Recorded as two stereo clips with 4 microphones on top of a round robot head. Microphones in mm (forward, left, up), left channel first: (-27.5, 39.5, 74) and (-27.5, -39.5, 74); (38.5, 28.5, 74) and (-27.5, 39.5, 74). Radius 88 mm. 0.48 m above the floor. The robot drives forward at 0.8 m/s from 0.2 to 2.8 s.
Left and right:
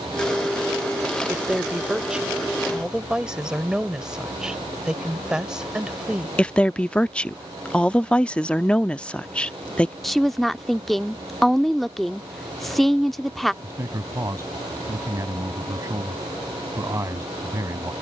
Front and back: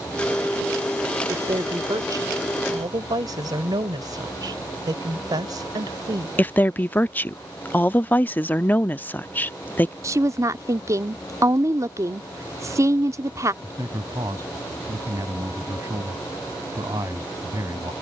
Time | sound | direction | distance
1.3 | a woman speaking | 160° right | ?
6.4 | a woman speaking | 25° left | ?
10.0 | a woman speaking | straight behind | ?
13.6 | a man speaking | 140° right | ?